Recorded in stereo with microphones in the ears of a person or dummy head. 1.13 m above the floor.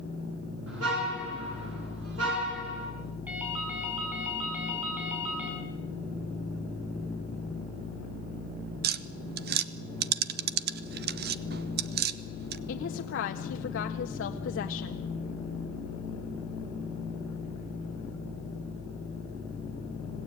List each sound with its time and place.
0.7 s a car horn: 90° right, 8 m
3.3 s a ringtone: 10° right (ahead or behind), 6 m
8.8 s tapping: 50° right (ahead or behind), 0.9 m
12.7 s a woman speaking: 70° left (ahead or behind), 1.6 m